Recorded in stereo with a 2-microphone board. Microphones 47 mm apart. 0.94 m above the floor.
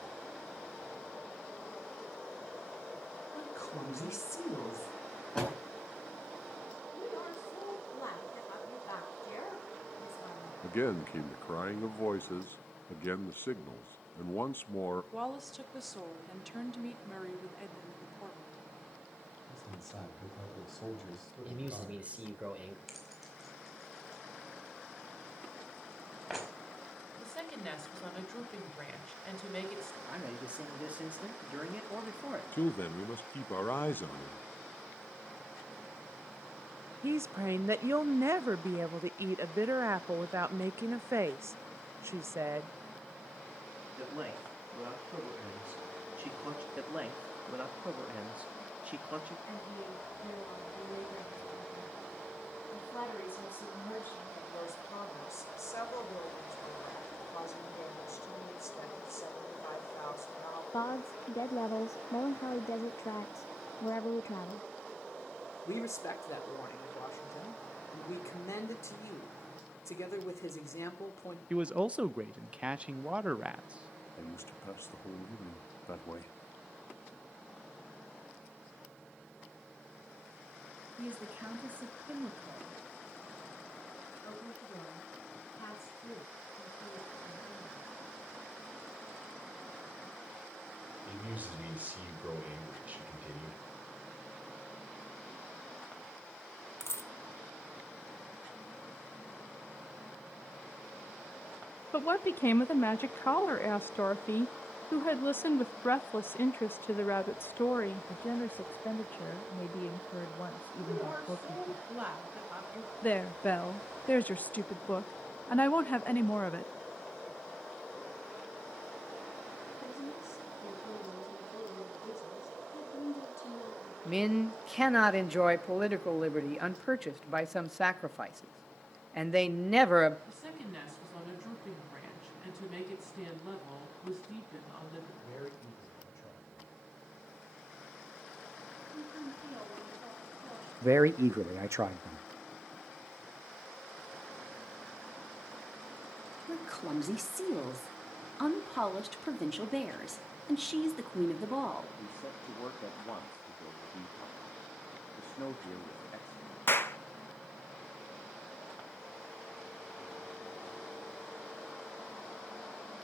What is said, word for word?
Clumsy seals. We are so glad to have you back, dear. Again came the crying of voices, again the signals, and once more Wallace took the sword and turned to meet Murray with Edmund in Portland. Inside, the soldiers. It amuses me to see you grow angry. The second nest was on a drooping branch, and to make it stand, I'm ready to sing this instant, during it, or before it. Till then, we must keep our eyes on him. He's praying that you'll never be able to eat a bitter apple without making a face, she said. At length, without quiver ends, she clutched at length, without quiver ends, she clutched it. And he, hereon, belabored the flatteries had submerged him in those promise. Several buildings were wrecked, causing damage to the extent of seventy-five thousand dollars. Bogs, dead levels, melancholy desert tracts, wherever we travel. We respect that warning of Washington, and we commend it to you. Together with his example pointing... He was also great in catching water rats. I used to pass the whole evening that way. He is the Countess of Pimlico. Open the door, pass through, It amuses me to see you grow angry, she continued. But what became of the magic collar? Asked Dorothy, who had listened with breathless interest to the rabbit's story. A generous expenditure may be incurred once, even by poor people. There, Belle, there's your stupid book, and I won't have any more of it. Men cannot enjoy political liberty unpurchased by some sacrifices, and they never... The second nest was on a drooping branch, and to make it stand level was deepened on the very easy Very eagerly I tried them. We're clumsy seals, unpolished provincial bears, and she's the queen of the ball. We set to work at once to build the depot. The snow here was excellent.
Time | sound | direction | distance
3.3 | a woman speaking | 75° left (ahead or behind) | 6 m
5.3 | a door slam | 10° left (ahead or behind) | 10 m
6.9 | a woman speaking | 75° left (ahead or behind) | 7 m
10.6 | a man speaking | 50° left (ahead or behind) | 0.7 m
15.1 | a woman speaking | centre (ahead or behind) | 2 m
19.5 | a man speaking | centre (ahead or behind) | 6.5 m
21.4 | a man speaking | 30° right (ahead or behind) | 3 m
22.9 | keys jangling | 5° right (ahead or behind) | 5 m
27.2 | a woman speaking | 15° left (ahead or behind) | 5 m
30.1 | a man speaking | 30° right (ahead or behind) | 2.5 m
32.5 | a man speaking | 45° left (ahead or behind) | 0.7 m
37.0 | a woman speaking | 65° right (ahead or behind) | 0.5 m
44.0 | a man speaking | 35° right (ahead or behind) | 7.5 m
46.8 | a man speaking | 25° right (ahead or behind) | 1.7 m
49.5 | a woman speaking | 45° left (ahead or behind) | 8.5 m
54.3 | a woman speaking | 80° left | 4.5 m
60.7 | a woman speaking | 75° left (ahead or behind) | 0.6 m
65.7 | a man speaking | 80° left | 2.5 m
71.5 | a man speaking | 25° right (ahead or behind) | 0.6 m
74.2 | a man speaking | 65° left (ahead or behind) | 1.4 m
81.0 | a woman speaking | 35° right (ahead or behind) | 2.0 m
84.1 | a woman speaking | 60° left (ahead or behind) | 9 m
91.1 | a man speaking | 30° right (ahead or behind) | 4.5 m
96.8 | a dropped coin | 65° left (ahead or behind) | 1.5 m
101.9 | a woman speaking | 50° left (ahead or behind) | 0.8 m
108.1 | a woman speaking | 45° left (ahead or behind) | 0.9 m
110.8 | a woman speaking | 30° right (ahead or behind) | 5 m
113.0 | a woman speaking | 35° left (ahead or behind) | 0.7 m
119.8 | a woman speaking | 70° left (ahead or behind) | 7.5 m
124.0 | a man speaking | 5° right (ahead or behind) | 1.1 m
130.3 | a woman speaking | 10° right (ahead or behind) | 8.5 m
135.2 | a man speaking | 65° left (ahead or behind) | 10 m
138.9 | a woman speaking | 35° right (ahead or behind) | 7.5 m
140.8 | a man speaking | 70° right (ahead or behind) | 0.8 m
146.5 | a woman speaking | 5° right (ahead or behind) | 2.5 m
152.0 | a man speaking | 55° left (ahead or behind) | 1.7 m
156.7 | a clap | 50° left (ahead or behind) | 0.8 m